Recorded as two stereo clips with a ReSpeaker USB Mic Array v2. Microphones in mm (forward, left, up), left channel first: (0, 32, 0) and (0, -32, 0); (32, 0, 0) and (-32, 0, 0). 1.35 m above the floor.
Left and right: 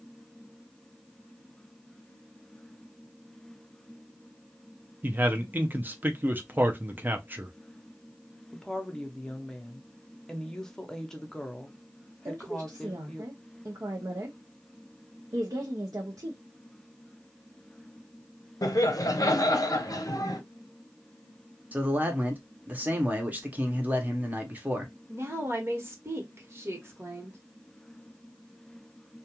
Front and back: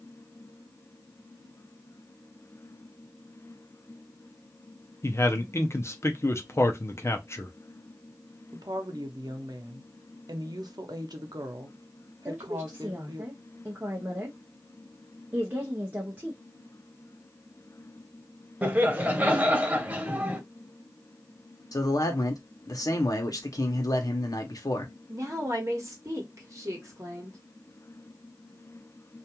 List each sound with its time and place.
5.0 s a man speaking: 35° right, 0.5 m
8.5 s a woman speaking: 170° left, 0.6 m
12.2 s a woman speaking: 125° right, 0.6 m
18.6 s laughter: 115° left, 0.7 m
21.7 s a man speaking: 25° right, 0.8 m
25.1 s a woman speaking: 140° right, 1.1 m